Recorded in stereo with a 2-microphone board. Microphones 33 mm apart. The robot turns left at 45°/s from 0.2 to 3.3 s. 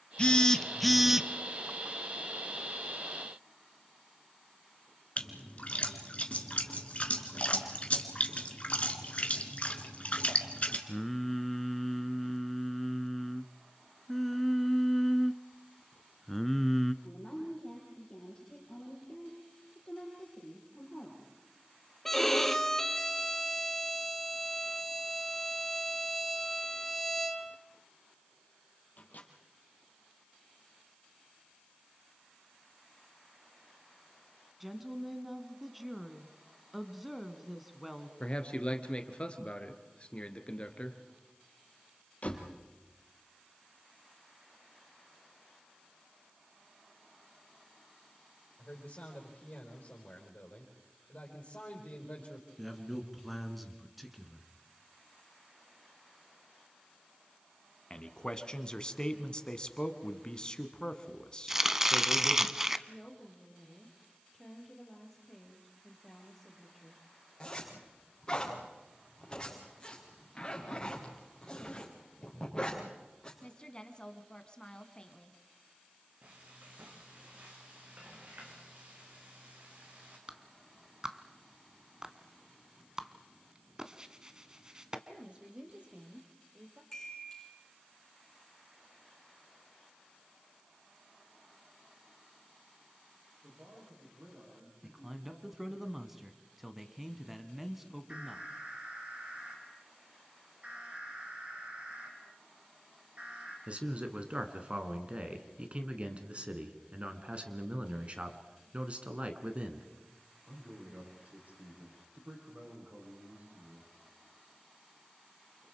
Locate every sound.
0.2 s a phone buzzing: 35° left, 0.7 m; by 1.3 s 15° right, 0.7 m
5.2 s a splash: 40° left (ahead or behind), 2.0 m
10.9 s singing: centre (ahead or behind), 0.8 m
17.0 s a woman speaking: 25° left (ahead or behind), 5.5 m
22.1 s a violin: 10° left (ahead or behind), 1.0 m
29.0 s a microwave: 55° left (ahead or behind), 3.5 m
34.6 s a woman speaking: 5° right (ahead or behind), 1.3 m
38.2 s a man speaking: 35° left (ahead or behind), 2 m
42.2 s a door slam: 45° left (ahead or behind), 3 m
48.6 s a man speaking: 55° left (ahead or behind), 5.5 m
52.6 s a man speaking: centre (ahead or behind), 2.5 m
57.9 s a man speaking: 25° left (ahead or behind), 1.4 m
61.5 s chopping: 15° right (ahead or behind), 0.8 m
62.9 s a woman speaking: 10° left (ahead or behind), 4.5 m
67.4 s a zipper: 25° left (ahead or behind), 5 m
73.4 s a woman speaking: 25° left (ahead or behind), 1.6 m
76.2 s frying: 55° right (ahead or behind), 4 m
80.3 s a clap: 25° right (ahead or behind), 1.2 m
85.1 s a woman speaking: 35° right (ahead or behind), 4 m
86.9 s a chime: 15° left (ahead or behind), 6 m
93.4 s a man speaking: 70° right (ahead or behind), 9.5 m
94.8 s a man speaking: 5° right (ahead or behind), 1.3 m
98.1 s an alarm: 45° right (ahead or behind), 9 m
103.7 s a man speaking: 40° right (ahead or behind), 1.9 m
110.5 s a man speaking: 55° right (ahead or behind), 8.5 m